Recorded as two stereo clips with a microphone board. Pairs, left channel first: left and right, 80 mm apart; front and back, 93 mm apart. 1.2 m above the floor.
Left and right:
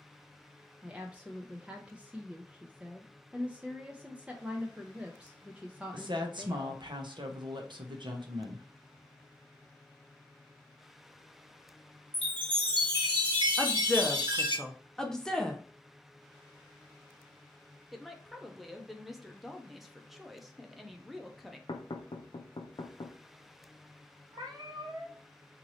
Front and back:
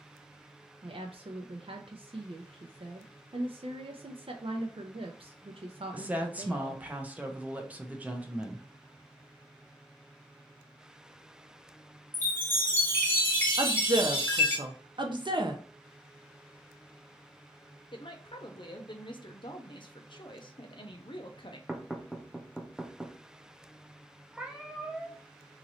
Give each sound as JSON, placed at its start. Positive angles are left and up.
{"t": 0.8, "sound": "a woman speaking", "azimuth_deg": -165, "distance_m": 0.5}
{"t": 5.9, "sound": "a woman speaking", "azimuth_deg": -105, "distance_m": 0.8}
{"t": 12.1, "sound": "a chime", "azimuth_deg": -70, "distance_m": 1.1}
{"t": 13.6, "sound": "a woman speaking", "azimuth_deg": 170, "distance_m": 0.7}
{"t": 17.9, "sound": "a woman speaking", "azimuth_deg": 0, "distance_m": 0.6}
{"t": 21.7, "sound": "knocking", "azimuth_deg": 95, "distance_m": 0.5}
{"t": 24.3, "sound": "a cat meowing", "azimuth_deg": -105, "distance_m": 0.8}